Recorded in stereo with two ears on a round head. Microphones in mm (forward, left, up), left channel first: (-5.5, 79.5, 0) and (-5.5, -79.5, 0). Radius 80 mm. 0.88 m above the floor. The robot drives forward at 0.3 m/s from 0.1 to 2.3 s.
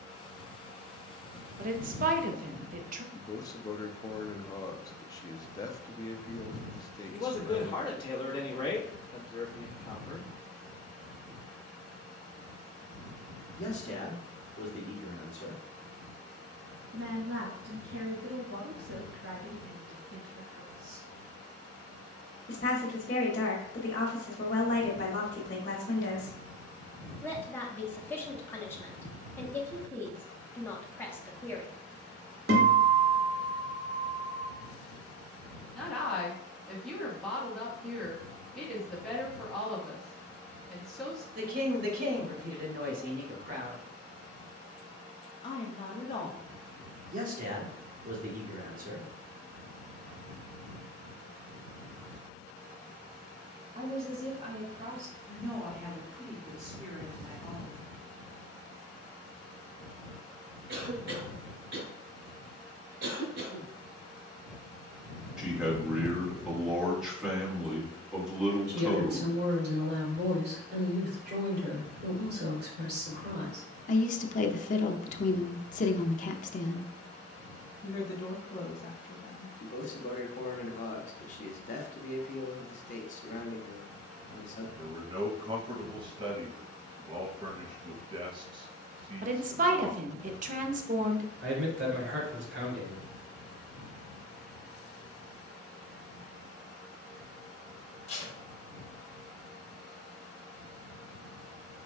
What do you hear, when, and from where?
1.6 s a woman speaking: 45° right (ahead or behind), 0.6 m; by 3.0 s 50° right (ahead or behind), 0.6 m
3.1 s a man speaking: 20° left (ahead or behind), 0.5 m
7.1 s a man speaking: 25° left (ahead or behind), 1.2 m
13.6 s a man speaking: 40° left (ahead or behind), 1.6 m
16.9 s a woman speaking: 70° right (ahead or behind), 1.3 m
22.5 s a woman speaking: 50° left (ahead or behind), 1.0 m
27.2 s a woman speaking: 10° left (ahead or behind), 0.9 m
32.5 s a guitar: 85° right, 1.2 m
35.8 s a woman speaking: centre (ahead or behind), 1.3 m
41.4 s a woman speaking: 55° right (ahead or behind), 1.4 m
45.4 s a woman speaking: 30° left (ahead or behind), 0.8 m
47.1 s a man speaking: 50° right (ahead or behind), 1.6 m
53.8 s a woman speaking: 35° right (ahead or behind), 1.6 m
55.3 s a woman speaking: 5° right (ahead or behind), 1.2 m
60.7 s a cough: 60° right (ahead or behind), 1.5 m
65.4 s a man speaking: 5° right (ahead or behind), 1.3 m
68.7 s a woman speaking: 60° right (ahead or behind), 2.5 m
73.9 s a woman speaking: 45° left (ahead or behind), 0.6 m
77.8 s a woman speaking: 45° left (ahead or behind), 1.0 m
79.6 s a man speaking: 45° left (ahead or behind), 0.9 m
84.8 s a man speaking: 30° right (ahead or behind), 0.7 m
89.2 s a woman speaking: 45° right (ahead or behind), 0.6 m
91.4 s a man speaking: 75° right (ahead or behind), 2.5 m
98.1 s tape being pulled: 35° left (ahead or behind), 1.4 m